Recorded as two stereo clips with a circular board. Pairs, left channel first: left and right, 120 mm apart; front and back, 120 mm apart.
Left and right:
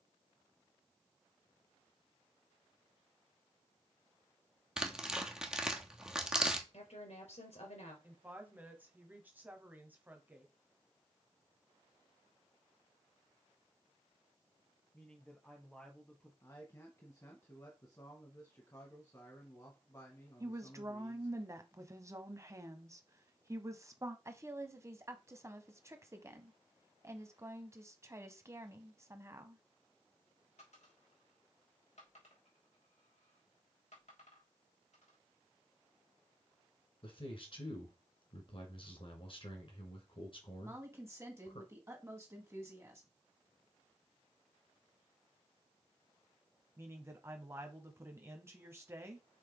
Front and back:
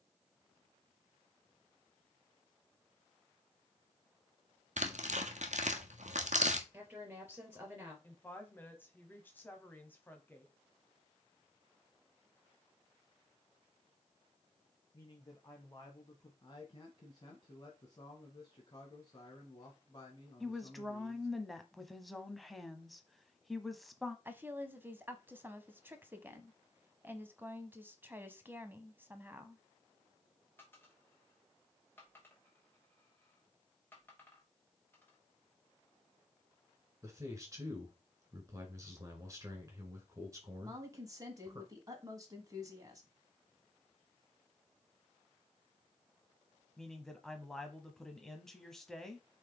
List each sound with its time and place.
4.8 s tearing paper: 175° right, 1.2 m
6.7 s a woman speaking: 105° left, 3 m
8.0 s a woman speaking: 45° right, 1.3 m
14.9 s a man speaking: 20° left, 1.3 m
16.4 s a man speaking: 35° left, 1.7 m
20.4 s a woman speaking: 90° right, 1.0 m
24.2 s a woman speaking: 125° right, 1.1 m
30.6 s a dropped coin: 70° left, 2.5 m
37.0 s a man speaking: 120° left, 2.5 m
40.6 s a woman speaking: 140° right, 1.7 m
46.8 s a man speaking: 80° right, 1.0 m